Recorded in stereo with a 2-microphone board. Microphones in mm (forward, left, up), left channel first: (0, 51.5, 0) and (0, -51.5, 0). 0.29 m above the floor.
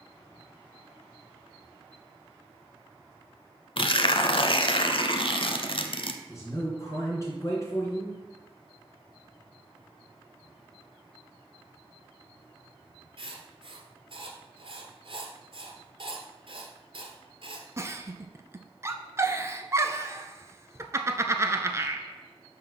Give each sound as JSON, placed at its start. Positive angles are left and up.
{"t": 3.8, "sound": "tearing paper", "side_deg": 55, "distance_m": 0.6}
{"t": 6.3, "sound": "a man speaking", "side_deg": 30, "distance_m": 3.0}
{"t": 13.2, "sound": "writing", "side_deg": -55, "distance_m": 1.1}
{"t": 17.8, "sound": "a giggle", "side_deg": -30, "distance_m": 0.6}